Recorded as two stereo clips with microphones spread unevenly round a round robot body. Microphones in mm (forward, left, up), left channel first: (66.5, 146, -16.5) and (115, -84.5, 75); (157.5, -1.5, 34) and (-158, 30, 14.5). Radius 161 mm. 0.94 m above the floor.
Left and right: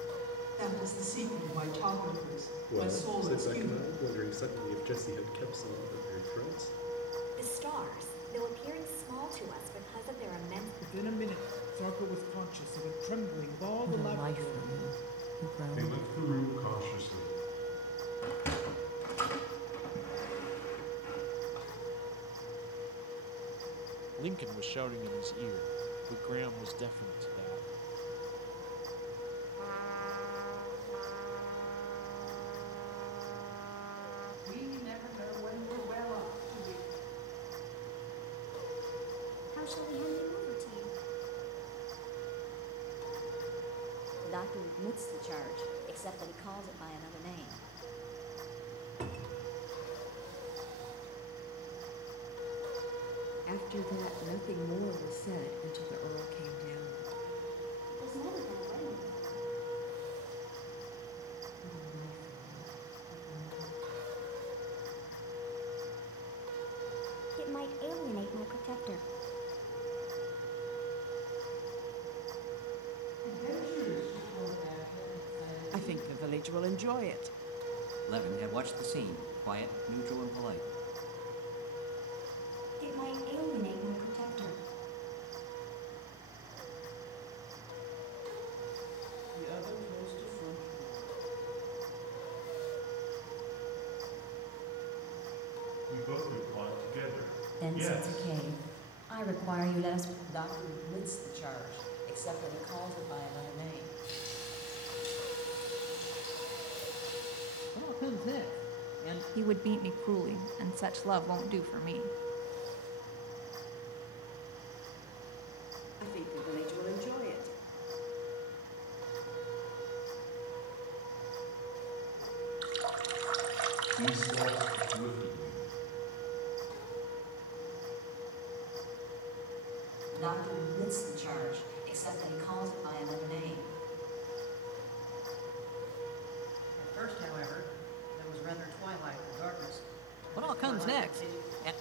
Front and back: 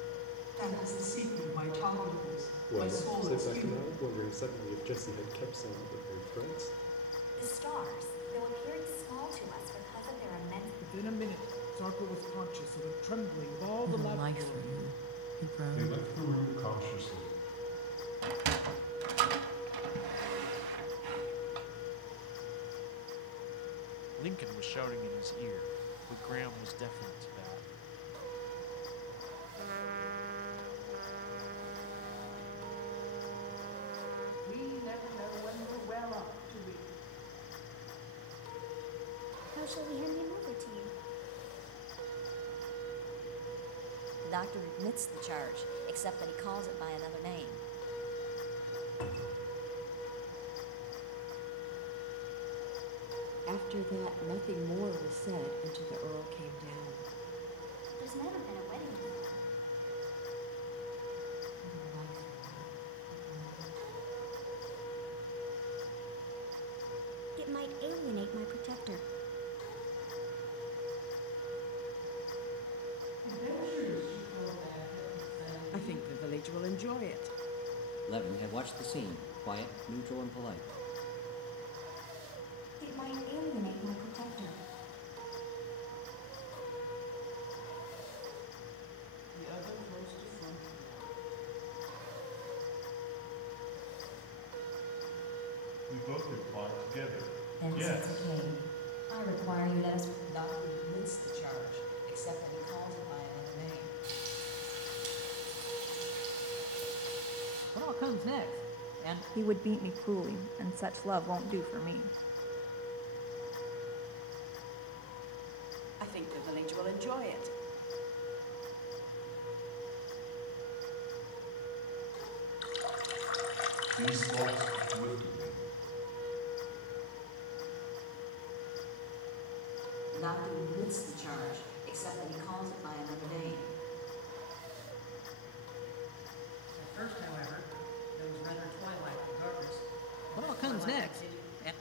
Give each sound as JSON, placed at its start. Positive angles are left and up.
{"t": 0.6, "sound": "a woman speaking", "azimuth_deg": -20, "distance_m": 10.0}
{"t": 2.7, "sound": "a man speaking", "azimuth_deg": 70, "distance_m": 2.5}
{"t": 7.4, "sound": "a woman speaking", "azimuth_deg": -10, "distance_m": 3.5}
{"t": 10.8, "sound": "a man speaking", "azimuth_deg": 65, "distance_m": 1.5}
{"t": 13.8, "sound": "a woman speaking", "azimuth_deg": 180, "distance_m": 0.9}
{"t": 15.8, "sound": "a man speaking", "azimuth_deg": 70, "distance_m": 3.5}
{"t": 18.2, "sound": "a sliding door", "azimuth_deg": 175, "distance_m": 1.1}
{"t": 24.2, "sound": "a man speaking", "azimuth_deg": 0, "distance_m": 0.6}
{"t": 29.6, "sound": "a trumpet", "azimuth_deg": -125, "distance_m": 0.6}
{"t": 34.5, "sound": "a woman speaking", "azimuth_deg": -90, "distance_m": 7.0}
{"t": 39.5, "sound": "a woman speaking", "azimuth_deg": 110, "distance_m": 2.0}
{"t": 44.2, "sound": "a woman speaking", "azimuth_deg": -175, "distance_m": 1.0}
{"t": 49.0, "sound": "a cupboard door", "azimuth_deg": -10, "distance_m": 2.5}
{"t": 53.5, "sound": "a woman speaking", "azimuth_deg": 110, "distance_m": 1.2}
{"t": 57.9, "sound": "a woman speaking", "azimuth_deg": -165, "distance_m": 3.5}
{"t": 61.6, "sound": "a woman speaking", "azimuth_deg": 160, "distance_m": 7.0}
{"t": 67.4, "sound": "a woman speaking", "azimuth_deg": 150, "distance_m": 1.0}
{"t": 73.2, "sound": "a woman speaking", "azimuth_deg": 125, "distance_m": 6.5}
{"t": 75.7, "sound": "a woman speaking", "azimuth_deg": -65, "distance_m": 0.5}
{"t": 78.1, "sound": "a man speaking", "azimuth_deg": -80, "distance_m": 1.3}
{"t": 82.8, "sound": "a woman speaking", "azimuth_deg": -85, "distance_m": 6.5}
{"t": 89.3, "sound": "a woman speaking", "azimuth_deg": -45, "distance_m": 7.0}
{"t": 95.9, "sound": "a man speaking", "azimuth_deg": -95, "distance_m": 6.0}
{"t": 97.6, "sound": "a woman speaking", "azimuth_deg": 15, "distance_m": 6.0}
{"t": 100.2, "sound": "a woman speaking", "azimuth_deg": 20, "distance_m": 5.5}
{"t": 104.0, "sound": "frying", "azimuth_deg": 145, "distance_m": 7.5}
{"t": 107.8, "sound": "a man speaking", "azimuth_deg": 150, "distance_m": 1.0}
{"t": 109.3, "sound": "a woman speaking", "azimuth_deg": -105, "distance_m": 0.6}
{"t": 116.0, "sound": "a woman speaking", "azimuth_deg": 155, "distance_m": 1.7}
{"t": 122.6, "sound": "a running tap", "azimuth_deg": -60, "distance_m": 1.5}
{"t": 124.0, "sound": "a man speaking", "azimuth_deg": 155, "distance_m": 8.0}
{"t": 130.1, "sound": "a woman speaking", "azimuth_deg": -85, "distance_m": 8.5}
{"t": 136.8, "sound": "a man speaking", "azimuth_deg": -60, "distance_m": 7.0}
{"t": 140.4, "sound": "a man speaking", "azimuth_deg": -70, "distance_m": 1.0}